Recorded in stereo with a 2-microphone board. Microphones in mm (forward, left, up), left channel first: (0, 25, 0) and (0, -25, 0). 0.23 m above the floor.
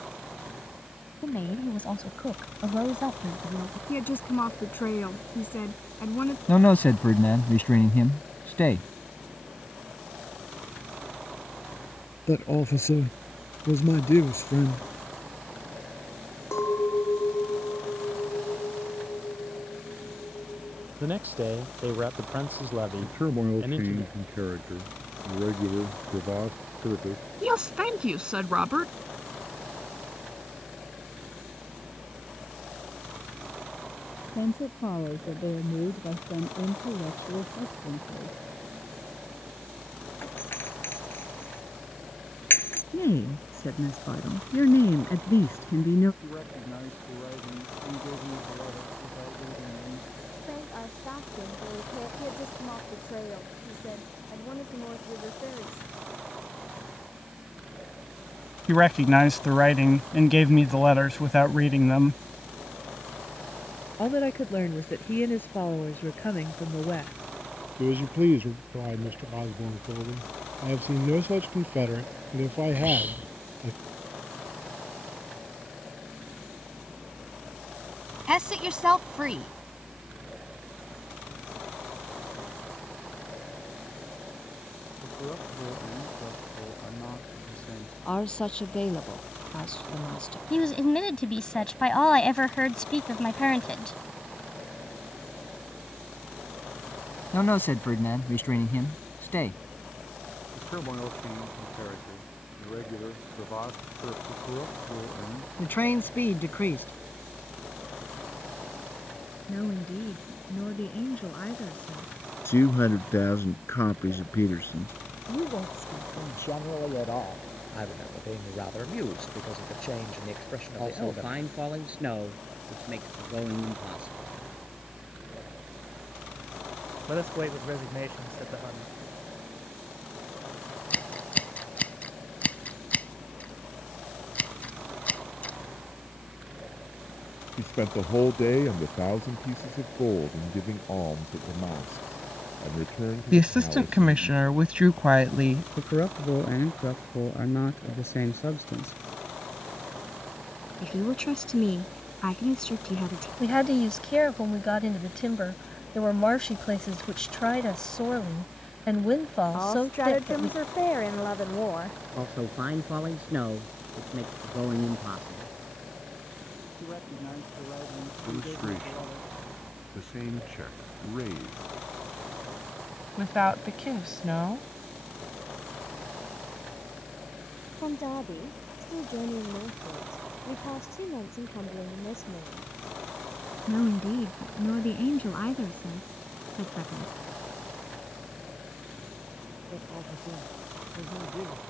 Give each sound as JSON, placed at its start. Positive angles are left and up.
{"t": 1.2, "sound": "a woman speaking", "side_deg": 50}
{"t": 3.9, "sound": "a woman speaking", "side_deg": 45}
{"t": 6.5, "sound": "a man speaking", "side_deg": 40}
{"t": 12.3, "sound": "a man speaking", "side_deg": 65}
{"t": 16.5, "sound": "a clink", "side_deg": 65}
{"t": 21.0, "sound": "a man speaking", "side_deg": -40}
{"t": 23.0, "sound": "a man speaking", "side_deg": -50}
{"t": 27.4, "sound": "a woman speaking", "side_deg": -20}
{"t": 34.4, "sound": "a woman speaking", "side_deg": 80}
{"t": 40.2, "sound": "a doorbell", "side_deg": 50}
{"t": 42.9, "sound": "a woman speaking", "side_deg": 70}
{"t": 46.2, "sound": "a man speaking", "side_deg": 40}
{"t": 50.5, "sound": "a woman speaking", "side_deg": 10}
{"t": 52.2, "sound": "a woman speaking", "side_deg": 50}
{"t": 58.7, "sound": "a man speaking", "side_deg": 0}
{"t": 64.0, "sound": "a woman speaking", "side_deg": 45}
{"t": 67.8, "sound": "a man speaking", "side_deg": -40}
{"t": 72.7, "sound": "whispering", "side_deg": -40}
{"t": 78.3, "sound": "a woman speaking", "side_deg": -20}
{"t": 85.0, "sound": "a man speaking", "side_deg": 25}
{"t": 88.0, "sound": "a woman speaking", "side_deg": 20}
{"t": 90.5, "sound": "a woman speaking", "side_deg": 15}
{"t": 97.3, "sound": "a man speaking", "side_deg": 50}
{"t": 100.5, "sound": "a man speaking", "side_deg": 60}
{"t": 104.3, "sound": "a man speaking", "side_deg": 70}
{"t": 105.6, "sound": "a man speaking", "side_deg": 45}
{"t": 109.5, "sound": "a woman speaking", "side_deg": 30}
{"t": 112.5, "sound": "a man speaking", "side_deg": 60}
{"t": 115.3, "sound": "a man speaking", "side_deg": 70}
{"t": 117.7, "sound": "a man speaking", "side_deg": 15}
{"t": 120.8, "sound": "a man speaking", "side_deg": -25}
{"t": 127.1, "sound": "a man speaking", "side_deg": -50}
{"t": 130.9, "sound": "scissors", "side_deg": 35}
{"t": 137.6, "sound": "a man speaking", "side_deg": 65}
{"t": 143.3, "sound": "a woman speaking", "side_deg": -25}
{"t": 145.8, "sound": "a man speaking", "side_deg": 65}
{"t": 150.8, "sound": "a woman speaking", "side_deg": 15}
{"t": 153.4, "sound": "a woman speaking", "side_deg": 15}
{"t": 159.5, "sound": "a woman speaking", "side_deg": 40}
{"t": 162.2, "sound": "a man speaking", "side_deg": -30}
{"t": 166.8, "sound": "a man speaking", "side_deg": 55}
{"t": 168.2, "sound": "a man speaking", "side_deg": -10}
{"t": 173.2, "sound": "a woman speaking", "side_deg": -10}
{"t": 177.8, "sound": "a woman speaking", "side_deg": 75}
{"t": 183.7, "sound": "a woman speaking", "side_deg": 35}
{"t": 189.7, "sound": "a man speaking", "side_deg": -15}